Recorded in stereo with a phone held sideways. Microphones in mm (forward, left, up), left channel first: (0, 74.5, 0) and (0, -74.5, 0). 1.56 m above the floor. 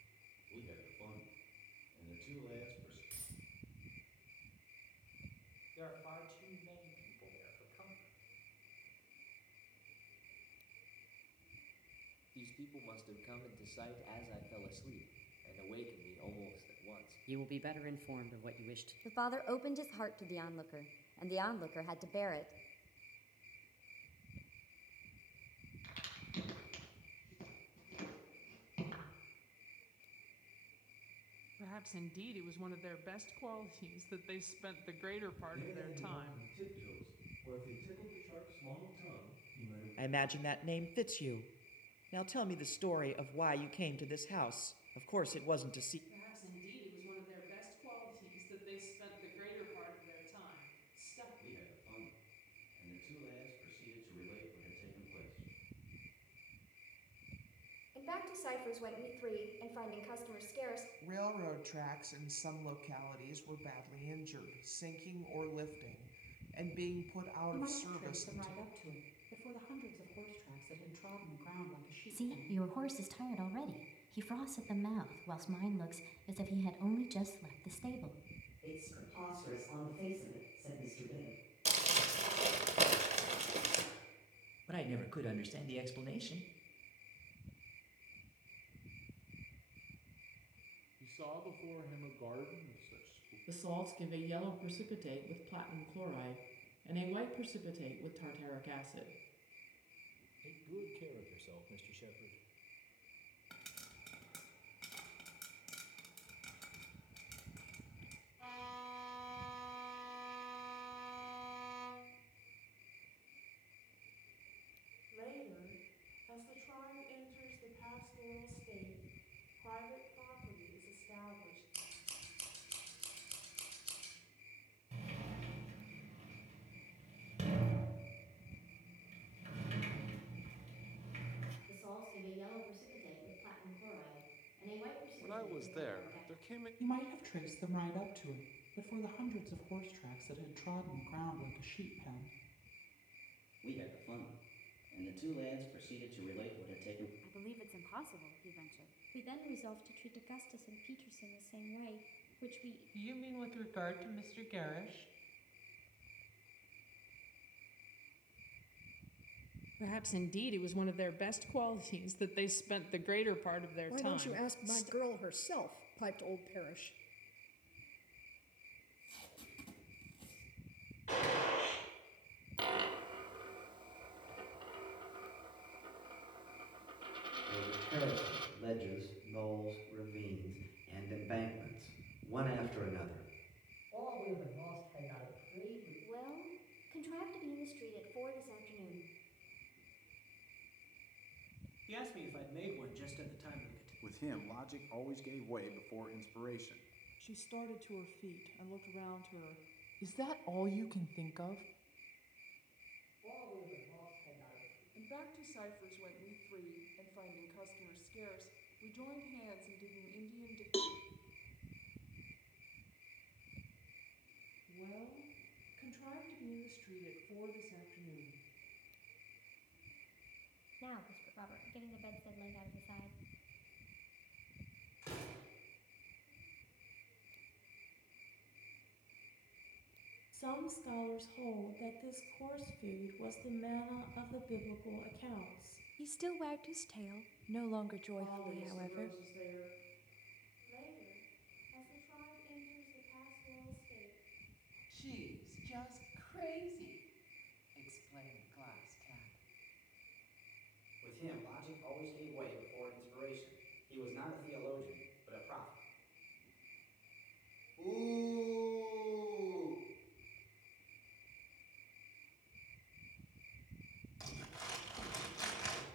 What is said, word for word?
We have the funds, and the two lads for. There are far too many people there for comfort. These people must have come into sight as I fell asleep, and awakened me almost at once. You will be better informed of what you wish to. The father opened his heart to the onlooker, and the onlooker had to bear it. Perhaps indeed it was one of their best qualities that they spent the greater part of their time. Tiptoes, or if you tickled the shark's small tongue, you might have... I imagine that name fits you. Now tell me the story of why you came to this house. Of course, it wasn't to see... Perhaps indeed it was one of their best qualities that they spent the greater part of their time stuck. We had fun, and the two lads proceeded to relate what had taken place. In back to ciphers went we three, and finding customers scarce. Railroad tracks in some localities were badly injured, sinking or lifting, and being put out of service until... Right up to it, before the hundreds of horse tracks that had trodden the ground like a sheep. See, your horse is tired already. He froths at the mouth, whilst mine looks as if he had only just left the stable. It's preposterous on the face of it, said Mister Bennett. But I never could understand the explanation. He saw before him a garden of such... The salts give a yellow precipitate with platinum chloride, and a white precipitate with tartaric acid. Take good care of yourself, Mister Shepherd. Later, as the tribe enters the pastoral state, private property is established. The salts give a yellow precipitate with platinum chloride, and a white precipitate. When I was there, there came a... You might have traced them right up to it, before the hundreds of horse tracks that had trodden the ground like a sheep pen. We had the fun. And the two lads proceeded to relate what had taken... I believe it's impossible, he ventured. We then resolved to treat Augustus and Peterson the same way, which we... You mean with regard to Mister Garish? Perhaps indeed it was one of their best qualities that they spent the greater part of their Why time... Why don't you ask my St- girl herself, piped old Parrish. Terraces, ledges, knolls, ravines, and embankments, one after another. All we have lost by about a tree. Well, contrived to be in the street at four this afternoon. He asked me if I'd made one just at the time of it. With him, logic always gave way before inspiration. She started to her feet and looked around her. Is that all you can think of? All we have lost by about a tree. And back to ciphers went we three, and finding customers scarce, we joined hands in digging Indian dictionary. Well, contrived to be in the street at four this afternoon. Now, whispered Robert, getting the bedstead leg out of his side. Some scholars hold that this coarse food was the manna of the biblical accounts. He still wagged his tail, no longer joyfully, however. Later, as the tribe enters the pastoral state. She's just crazy, explained Glass Cat. With him, logic always gave way before inspiration. He was not a theologian, but a prophet. Ooh!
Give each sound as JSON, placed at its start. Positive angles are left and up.
{"t": 0.5, "sound": "a man speaking", "side_deg": -35, "distance_m": 7.0}
{"t": 3.1, "sound": "a dropped coin", "side_deg": 10, "distance_m": 3.0}
{"t": 5.8, "sound": "a man speaking", "side_deg": 30, "distance_m": 4.0}
{"t": 12.3, "sound": "a man speaking", "side_deg": 30, "distance_m": 1.6}
{"t": 17.3, "sound": "a man speaking", "side_deg": -75, "distance_m": 0.6}
{"t": 19.1, "sound": "a woman speaking", "side_deg": 20, "distance_m": 0.5}
{"t": 25.8, "sound": "a crack", "side_deg": 70, "distance_m": 3.5}
{"t": 31.6, "sound": "a woman speaking", "side_deg": -10, "distance_m": 0.8}
{"t": 35.5, "sound": "a man speaking", "side_deg": -25, "distance_m": 8.5}
{"t": 40.0, "sound": "a man speaking", "side_deg": 65, "distance_m": 0.5}
{"t": 46.1, "sound": "a woman speaking", "side_deg": 85, "distance_m": 4.5}
{"t": 51.4, "sound": "a man speaking", "side_deg": -10, "distance_m": 7.0}
{"t": 58.0, "sound": "a woman speaking", "side_deg": 25, "distance_m": 3.0}
{"t": 61.0, "sound": "a woman speaking", "side_deg": -80, "distance_m": 1.0}
{"t": 67.5, "sound": "a woman speaking", "side_deg": 65, "distance_m": 4.0}
{"t": 72.1, "sound": "a woman speaking", "side_deg": 0, "distance_m": 1.6}
{"t": 78.6, "sound": "a woman speaking", "side_deg": -25, "distance_m": 6.5}
{"t": 81.7, "sound": "crumpling", "side_deg": -50, "distance_m": 1.5}
{"t": 84.7, "sound": "a man speaking", "side_deg": 0, "distance_m": 1.5}
{"t": 91.0, "sound": "a man speaking", "side_deg": -40, "distance_m": 1.2}
{"t": 93.5, "sound": "a woman speaking", "side_deg": -50, "distance_m": 2.0}
{"t": 100.4, "sound": "a man speaking", "side_deg": -45, "distance_m": 1.6}
{"t": 103.5, "sound": "a pop", "side_deg": 0, "distance_m": 2.0}
{"t": 108.4, "sound": "a violin", "side_deg": 0, "distance_m": 2.0}
{"t": 115.1, "sound": "a woman speaking", "side_deg": 15, "distance_m": 5.0}
{"t": 121.7, "sound": "scissors", "side_deg": -35, "distance_m": 4.5}
{"t": 124.9, "sound": "a sliding door", "side_deg": -50, "distance_m": 1.6}
{"t": 131.7, "sound": "a woman speaking", "side_deg": -10, "distance_m": 4.5}
{"t": 135.2, "sound": "a man speaking", "side_deg": 0, "distance_m": 0.9}
{"t": 136.8, "sound": "a woman speaking", "side_deg": 70, "distance_m": 2.0}
{"t": 143.6, "sound": "a man speaking", "side_deg": 50, "distance_m": 3.0}
{"t": 147.2, "sound": "a woman speaking", "side_deg": 15, "distance_m": 1.1}
{"t": 149.1, "sound": "a woman speaking", "side_deg": 55, "distance_m": 1.5}
{"t": 152.9, "sound": "a woman speaking", "side_deg": 5, "distance_m": 1.7}
{"t": 159.8, "sound": "a woman speaking", "side_deg": 60, "distance_m": 0.5}
{"t": 163.9, "sound": "a woman speaking", "side_deg": 65, "distance_m": 0.6}
{"t": 168.8, "sound": "tape being pulled", "side_deg": 35, "distance_m": 2.0}
{"t": 171.1, "sound": "a gunshot", "side_deg": 55, "distance_m": 5.5}
{"t": 172.6, "sound": "a dropped coin", "side_deg": -30, "distance_m": 1.0}
{"t": 177.5, "sound": "a man speaking", "side_deg": -5, "distance_m": 5.5}
{"t": 183.9, "sound": "a man speaking", "side_deg": -25, "distance_m": 7.5}
{"t": 186.0, "sound": "a woman speaking", "side_deg": 35, "distance_m": 3.0}
{"t": 191.9, "sound": "a man speaking", "side_deg": 0, "distance_m": 4.0}
{"t": 194.0, "sound": "a man speaking", "side_deg": 20, "distance_m": 1.1}
{"t": 197.2, "sound": "a woman speaking", "side_deg": 50, "distance_m": 1.0}
{"t": 200.0, "sound": "a woman speaking", "side_deg": 25, "distance_m": 0.8}
{"t": 203.2, "sound": "a man speaking", "side_deg": 20, "distance_m": 4.5}
{"t": 204.9, "sound": "a woman speaking", "side_deg": 35, "distance_m": 1.9}
{"t": 210.7, "sound": "a cowbell", "side_deg": 40, "distance_m": 0.7}
{"t": 214.7, "sound": "a woman speaking", "side_deg": 80, "distance_m": 2.5}
{"t": 220.8, "sound": "a woman speaking", "side_deg": 40, "distance_m": 1.5}
{"t": 225.0, "sound": "an explosion", "side_deg": 15, "distance_m": 6.0}
{"t": 230.3, "sound": "a woman speaking", "side_deg": 80, "distance_m": 1.8}
{"t": 236.0, "sound": "a woman speaking", "side_deg": 5, "distance_m": 0.6}
{"t": 238.2, "sound": "a woman speaking", "side_deg": 70, "distance_m": 2.5}
{"t": 240.7, "sound": "a woman speaking", "side_deg": -10, "distance_m": 6.5}
{"t": 244.9, "sound": "a woman speaking", "side_deg": 25, "distance_m": 3.5}
{"t": 251.0, "sound": "a man speaking", "side_deg": -15, "distance_m": 8.5}
{"t": 257.8, "sound": "a shout", "side_deg": 75, "distance_m": 5.0}
{"t": 264.2, "sound": "crumpling", "side_deg": 25, "distance_m": 3.0}